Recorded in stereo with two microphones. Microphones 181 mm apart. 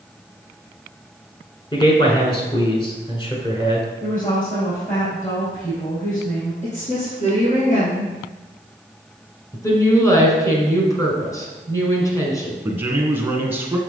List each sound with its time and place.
1.7 s a man speaking: 25° left (ahead or behind), 1.3 m
4.0 s a woman speaking: 45° left (ahead or behind), 3 m
6.6 s a woman speaking: 40° left (ahead or behind), 1.9 m
9.5 s a woman speaking: 20° left (ahead or behind), 1.4 m
12.7 s a man speaking: 10° right (ahead or behind), 1.1 m